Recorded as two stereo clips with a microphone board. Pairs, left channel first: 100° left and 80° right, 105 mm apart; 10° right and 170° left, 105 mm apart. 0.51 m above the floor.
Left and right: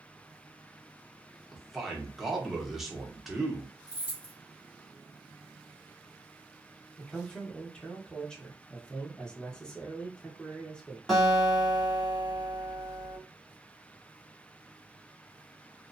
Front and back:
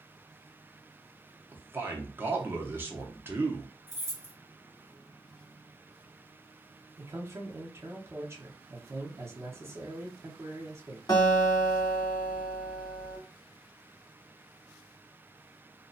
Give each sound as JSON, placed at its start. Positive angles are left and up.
{"t": 1.5, "sound": "a man speaking", "azimuth_deg": -165, "distance_m": 0.7}
{"t": 3.9, "sound": "keys jangling", "azimuth_deg": 110, "distance_m": 1.7}
{"t": 7.0, "sound": "a man speaking", "azimuth_deg": 170, "distance_m": 0.7}
{"t": 11.1, "sound": "a guitar", "azimuth_deg": 15, "distance_m": 1.7}